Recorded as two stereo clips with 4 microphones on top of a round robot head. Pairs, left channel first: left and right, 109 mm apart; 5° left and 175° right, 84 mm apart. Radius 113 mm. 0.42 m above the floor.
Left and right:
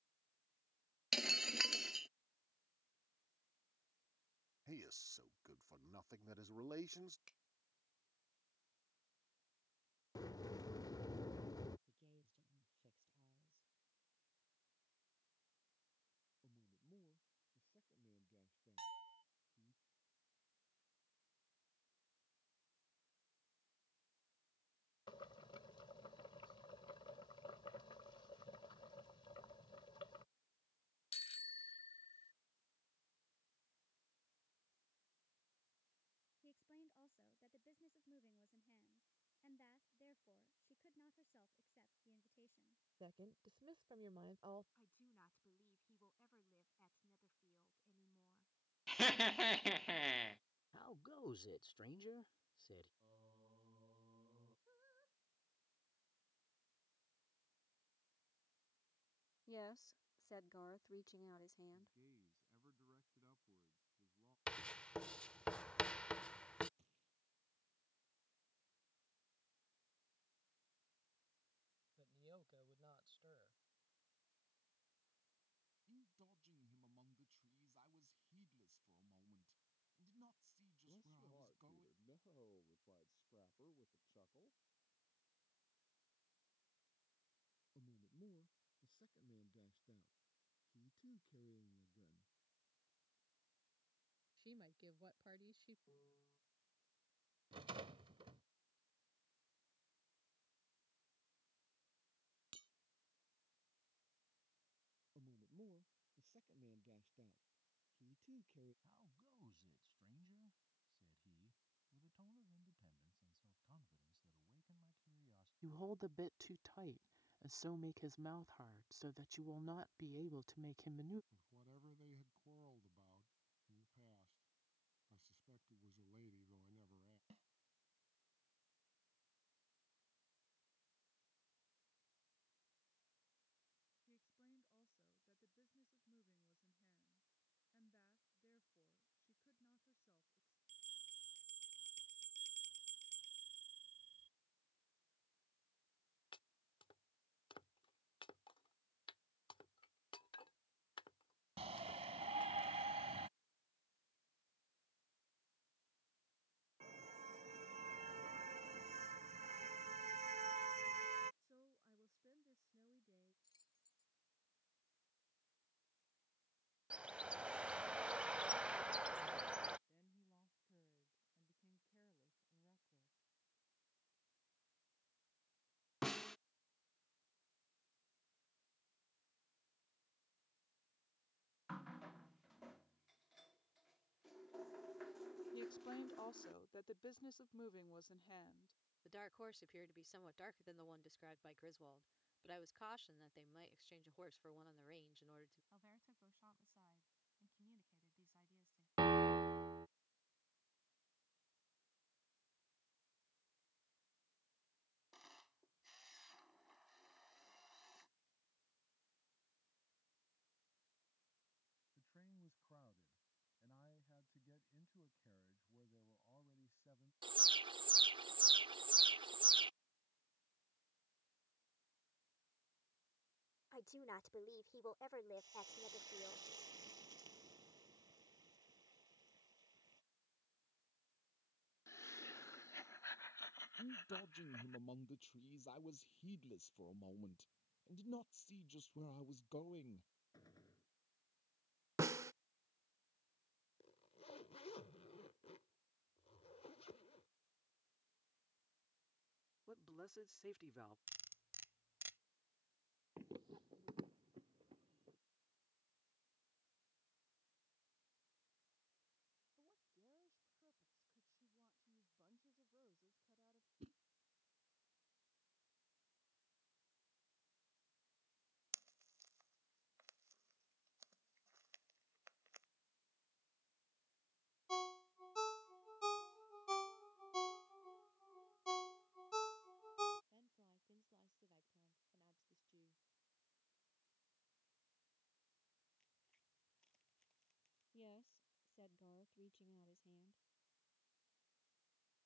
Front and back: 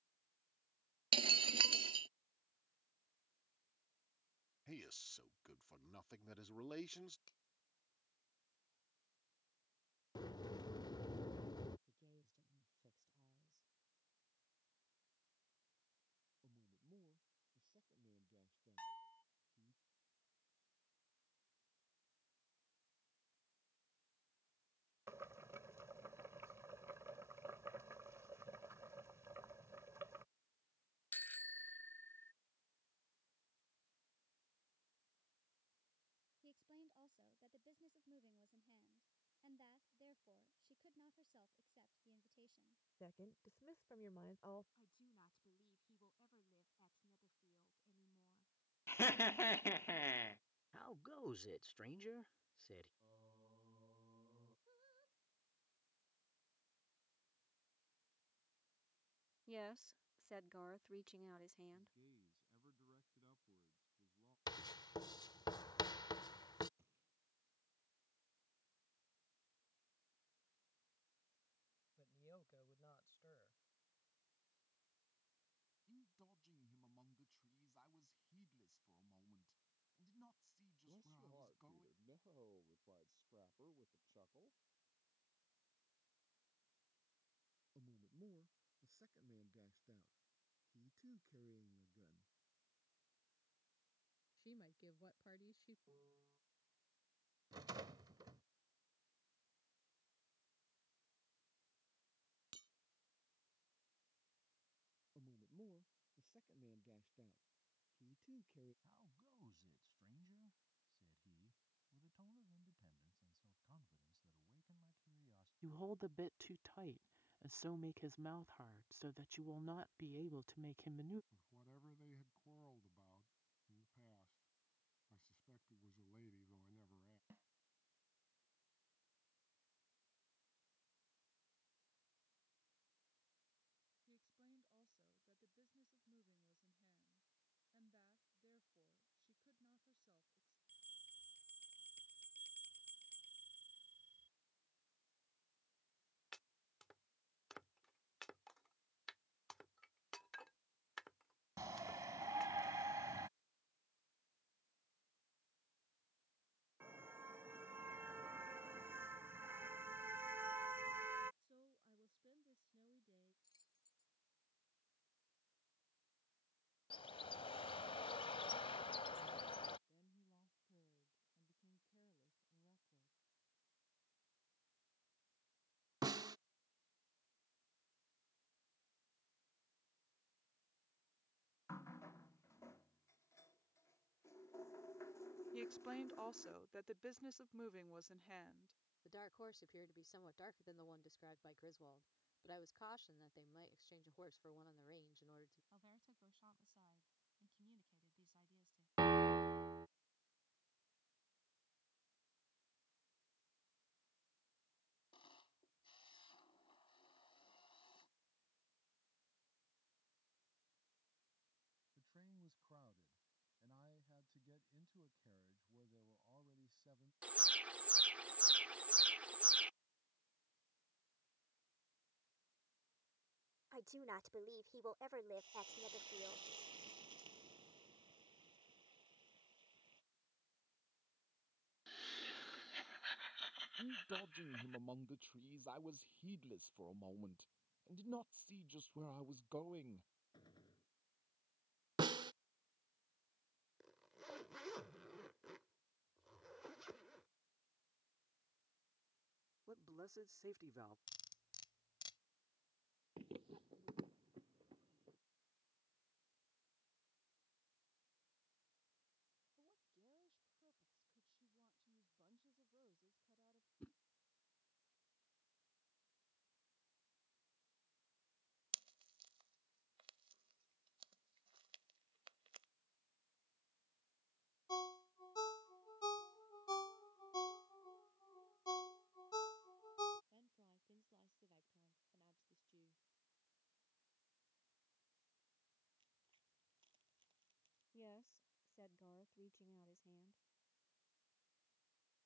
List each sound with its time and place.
1.1 s breaking glass: 175° right
4.7 s a man speaking: 80° right
7.3 s a finger snap: 5° right
10.2 s a sliding door: 35° left
11.9 s a woman speaking: 130° right
16.4 s a man speaking: 165° left
18.8 s a bell: 70° right
25.1 s boiling: 130° left
31.1 s a bicycle bell: 70° left
36.4 s a woman speaking: 160° left
43.0 s a woman speaking: 55° right
44.8 s a woman speaking: 15° left
48.9 s laughter: 5° left
50.7 s a man speaking: 80° left
53.0 s singing: 135° right
54.7 s singing: 160° right
59.5 s a woman speaking: 110° left
61.7 s a man speaking: 155° right
64.5 s writing: 10° left
66.8 s a gunshot: 110° right
72.0 s a man speaking: 55° right
75.9 s a man speaking: 85° right
80.9 s a man speaking: 145° left
87.8 s a man speaking: 135° left
94.4 s a woman speaking: 45° right
95.9 s a piano: 145° left
97.5 s a rattle: 135° right
102.5 s breaking glass: 140° right
105.2 s a man speaking: 90° right
108.8 s a man speaking: 135° right
115.6 s a woman speaking: 130° right
121.3 s a man speaking: 75° right
127.3 s a snare drum: 110° right
134.1 s a woman speaking: 160° left
140.7 s a bell: 100° right
146.3 s chopping: 90° left
151.6 s a shout: 120° right
156.8 s a car horn: 105° right
161.4 s a woman speaking: 155° right
163.4 s keys jangling: 40° left
166.9 s a bird: 10° right
169.9 s a woman speaking: 20° left
176.0 s a snare drum: 175° left
181.7 s a running tap: 5° right
185.5 s a woman speaking: 105° left
189.1 s a woman speaking: straight ahead
195.7 s a woman speaking: 160° right
199.0 s a piano: 140° right
205.1 s a camera shutter: straight ahead
212.0 s a man speaking: 155° left
217.2 s an alarm: 105° right
223.7 s a woman speaking: 145° left
225.4 s frying: 145° right
231.9 s laughter: 90° left
233.8 s a man speaking: 115° left
240.3 s a gunshot: 35° left
242.0 s a snare drum: 150° right
243.8 s a zipper: 100° left
249.7 s a man speaking: 175° right
251.1 s cutlery clinking: 20° right
253.2 s running footsteps: 165° right; by 255.2 s 135° right
259.6 s a woman speaking: 155° right
263.8 s a whoosh: 70° right
268.7 s a pop: 160° right
274.7 s a ringtone: 5° left
280.3 s a woman speaking: 145° right
286.0 s a crack: 175° left
287.9 s a woman speaking: 60° left